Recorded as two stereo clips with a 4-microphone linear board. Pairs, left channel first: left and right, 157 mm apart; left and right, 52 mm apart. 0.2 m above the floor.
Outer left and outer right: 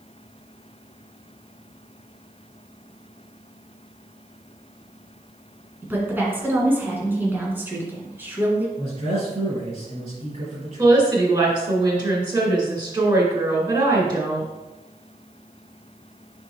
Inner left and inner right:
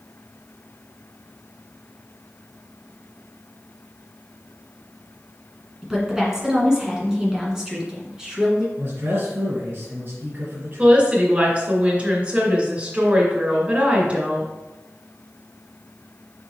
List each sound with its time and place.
5.8 s a woman speaking: 10° right (ahead or behind), 2.0 m
8.8 s a man speaking: 40° right (ahead or behind), 2.5 m
10.8 s a woman speaking: 30° right (ahead or behind), 1.9 m